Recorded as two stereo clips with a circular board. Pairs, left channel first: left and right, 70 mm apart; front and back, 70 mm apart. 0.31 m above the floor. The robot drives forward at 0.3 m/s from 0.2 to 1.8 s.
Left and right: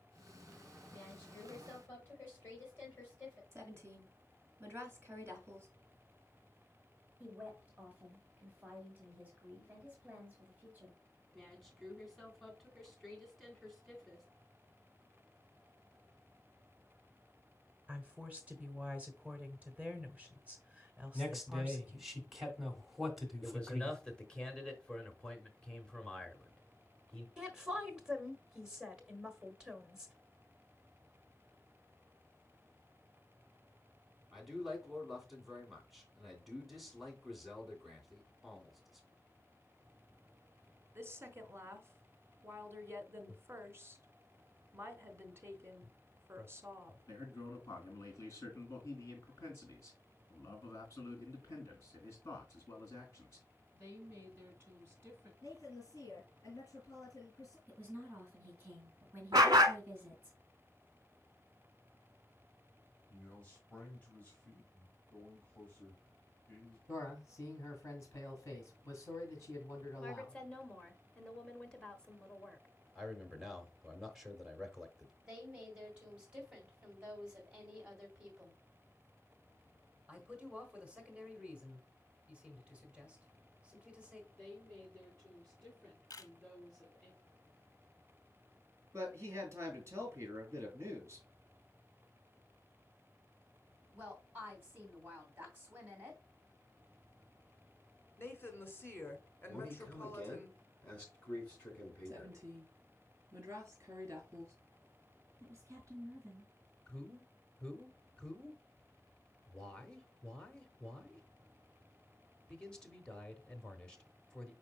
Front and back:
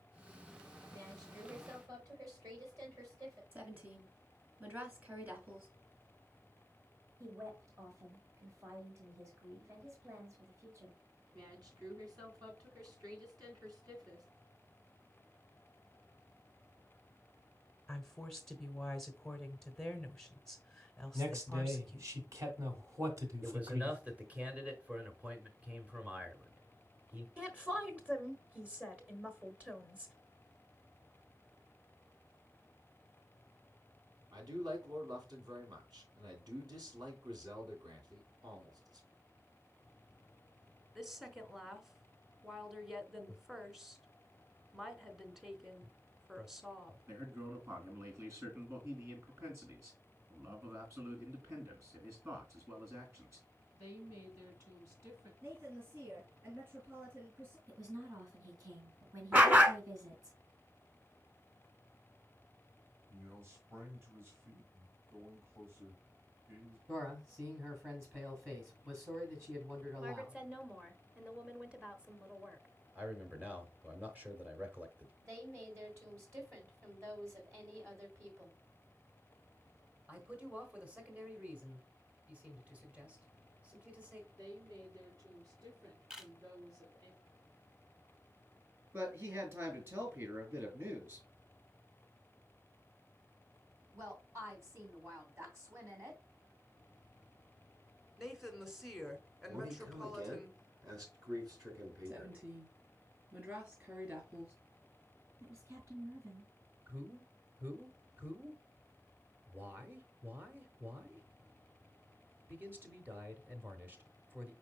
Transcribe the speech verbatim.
Nan drew herself up to her straightest and her stiffest. Seventeen. Madras curried apples. He wept often, confiding to me his grief and his plans for the future. Madge drew herself up to her straightest and her stiffest. I'm forced to be wise according to their notions, else Next they persecute. Day, she kept know what to do. It was grief. Enough that the candidate for an appointment came from Ireland. He can't find them, he said in muffled tones. I do like Lord Lufton very much, and I do dislike Griselda Grantley almost as much. This second laugh, wilder yet than the first, might have been taken for a sob. There had grown upon him lately certain bohemian propensities, a love of absolute independence in his thoughts as well as actions. They made their tunes different. Nathan the Seer and Metropolitan Priscilla. It was not often he came, but when he did pay visits. Neil sprang to his feet, going closer. Nora, seeing her friend's pale face, was sorry that she had wondered aloud. Margaret said no more, and the woman went about some little work. I remember now, though I'm not sure that I recollected. They made their tombs different from those of any other people. I put you off with a secondary reason, he seemed to suggest. Simply to say, they made their tombs different from those of any... But he had time to tell Peter a bit of news. Well, I've seen the wild duck swim in it. Nathan the Seer and Will Metropolitan... asked grief-stricken Peter. Seventeen. Madras curried apples. It was Captain Mervyn. Who? Who? Who? Why? Why? Why? Begins to be dyed and varnished for the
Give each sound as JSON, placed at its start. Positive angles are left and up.
{"t": 0.9, "sound": "a woman speaking", "azimuth_deg": 150, "distance_m": 3.5}
{"t": 3.5, "sound": "a woman speaking", "azimuth_deg": -130, "distance_m": 1.8}
{"t": 7.2, "sound": "a woman speaking", "azimuth_deg": -150, "distance_m": 1.5}
{"t": 11.3, "sound": "a woman speaking", "azimuth_deg": 180, "distance_m": 3.0}
{"t": 17.9, "sound": "a woman speaking", "azimuth_deg": -70, "distance_m": 1.1}
{"t": 21.1, "sound": "a man speaking", "azimuth_deg": -175, "distance_m": 1.7}
{"t": 23.4, "sound": "a man speaking", "azimuth_deg": 150, "distance_m": 1.0}
{"t": 27.4, "sound": "a woman speaking", "azimuth_deg": -155, "distance_m": 1.3}
{"t": 34.3, "sound": "a man speaking", "azimuth_deg": 180, "distance_m": 2.5}
{"t": 41.0, "sound": "a woman speaking", "azimuth_deg": -100, "distance_m": 1.1}
{"t": 47.1, "sound": "a man speaking", "azimuth_deg": 135, "distance_m": 3.0}
{"t": 53.7, "sound": "a woman speaking", "azimuth_deg": -145, "distance_m": 2.5}
{"t": 55.4, "sound": "a woman speaking", "azimuth_deg": 130, "distance_m": 3.0}
{"t": 57.7, "sound": "a woman speaking", "azimuth_deg": -150, "distance_m": 3.0}
{"t": 59.3, "sound": "a dog barking", "azimuth_deg": -115, "distance_m": 0.9}
{"t": 63.1, "sound": "a man speaking", "azimuth_deg": 150, "distance_m": 1.8}
{"t": 66.9, "sound": "a man speaking", "azimuth_deg": 130, "distance_m": 1.6}
{"t": 70.0, "sound": "a woman speaking", "azimuth_deg": 140, "distance_m": 0.9}
{"t": 73.0, "sound": "a man speaking", "azimuth_deg": -165, "distance_m": 1.2}
{"t": 75.2, "sound": "a woman speaking", "azimuth_deg": -160, "distance_m": 2.0}
{"t": 80.1, "sound": "a man speaking", "azimuth_deg": -140, "distance_m": 1.2}
{"t": 84.3, "sound": "a woman speaking", "azimuth_deg": 175, "distance_m": 3.5}
{"t": 86.1, "sound": "a camera shutter", "azimuth_deg": 100, "distance_m": 0.8}
{"t": 88.9, "sound": "a man speaking", "azimuth_deg": -135, "distance_m": 2.5}
{"t": 93.9, "sound": "a woman speaking", "azimuth_deg": -145, "distance_m": 2.5}
{"t": 98.2, "sound": "a woman speaking", "azimuth_deg": 100, "distance_m": 1.3}
{"t": 99.5, "sound": "a man speaking", "azimuth_deg": 155, "distance_m": 3.0}
{"t": 102.0, "sound": "a woman speaking", "azimuth_deg": -125, "distance_m": 1.9}
{"t": 105.4, "sound": "a woman speaking", "azimuth_deg": -145, "distance_m": 3.5}
{"t": 106.9, "sound": "a man speaking", "azimuth_deg": 160, "distance_m": 1.0}